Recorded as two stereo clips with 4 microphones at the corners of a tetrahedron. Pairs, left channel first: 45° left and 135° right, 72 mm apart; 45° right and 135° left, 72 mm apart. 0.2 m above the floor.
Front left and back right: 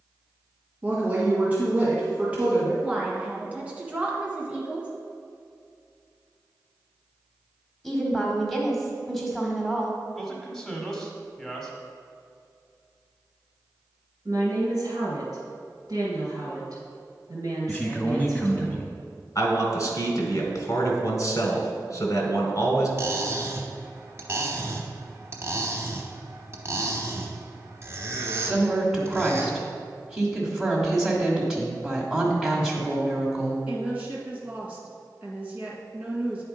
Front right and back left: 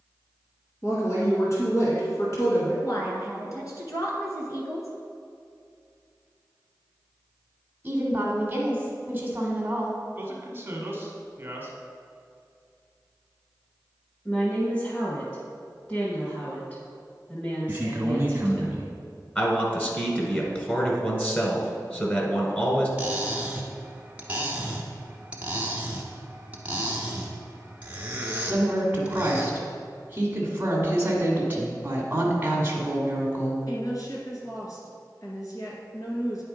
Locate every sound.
0.8 s a woman speaking: 70° right, 1.7 m
2.8 s a woman speaking: 70° right, 1.9 m
7.8 s a woman speaking: 125° left, 1.5 m
10.2 s a man speaking: 130° left, 1.3 m
14.2 s a woman speaking: 110° right, 2 m
17.7 s a man speaking: 100° left, 1.2 m
19.4 s a man speaking: 15° left, 1.6 m
23.0 s cutlery clinking: 165° right, 1.0 m
28.4 s a woman speaking: 145° left, 1.2 m
33.7 s a woman speaking: 70° right, 2 m